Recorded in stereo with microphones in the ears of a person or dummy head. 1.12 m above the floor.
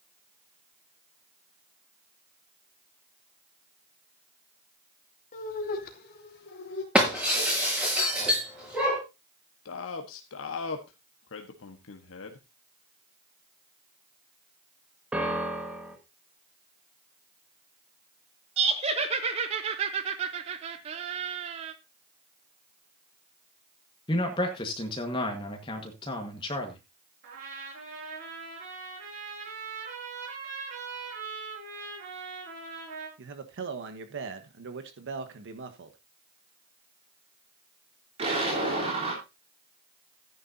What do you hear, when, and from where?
5.3 s laughter: 40° left (ahead or behind), 2 m; by 6.8 s 60° left (ahead or behind), 3.5 m
7.0 s breaking glass: 5° right (ahead or behind), 5 m
9.7 s a man speaking: 75° left (ahead or behind), 1.3 m
15.1 s a piano: 10° right (ahead or behind), 1.5 m
18.6 s laughter: 35° right (ahead or behind), 0.6 m
24.1 s a man speaking: 25° left (ahead or behind), 1.5 m
27.2 s a trumpet: 55° right (ahead or behind), 5.5 m
33.2 s a man speaking: 60° right (ahead or behind), 1.4 m
38.2 s an explosion: 35° right (ahead or behind), 4 m